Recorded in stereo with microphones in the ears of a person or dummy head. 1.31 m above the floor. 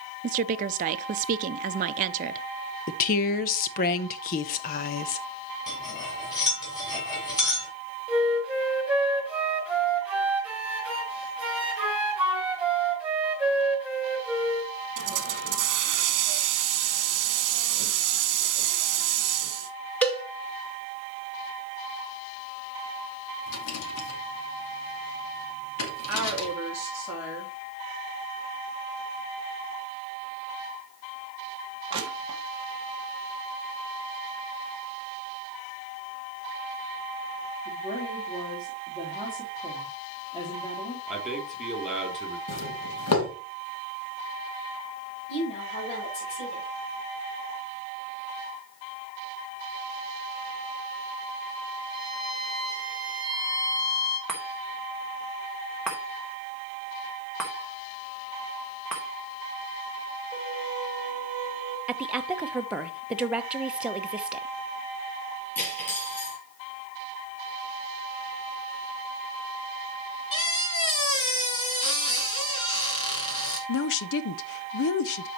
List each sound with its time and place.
0.2 s a woman speaking: 45° right (ahead or behind), 0.6 m
2.9 s a woman speaking: 45° left (ahead or behind), 0.8 m
5.7 s cutlery clinking: 25° left (ahead or behind), 5.5 m
8.1 s a flute: 5° right (ahead or behind), 1.8 m
15.0 s a hiss: 65° right (ahead or behind), 1.5 m
20.0 s a cowbell: 10° left (ahead or behind), 2 m
23.5 s a rattle: 85° left, 2 m
26.1 s a woman speaking: 10° right (ahead or behind), 3 m
31.9 s crushing: 25° right (ahead or behind), 1.5 m
37.6 s a woman speaking: 25° left (ahead or behind), 3 m
41.1 s a man speaking: 5° left (ahead or behind), 3 m
42.5 s a doorbell: 80° left, 2 m
45.3 s a woman speaking: 35° left (ahead or behind), 7 m
51.9 s a violin: 20° left (ahead or behind), 3 m
54.3 s a chime: centre (ahead or behind), 3 m
60.3 s a violin: 5° right (ahead or behind), 3 m
61.9 s a woman speaking: 5° right (ahead or behind), 0.8 m
65.5 s cutlery clinking: 15° left (ahead or behind), 6 m
70.3 s a squeak: 20° left (ahead or behind), 1.0 m
73.7 s a woman speaking: 55° left (ahead or behind), 0.6 m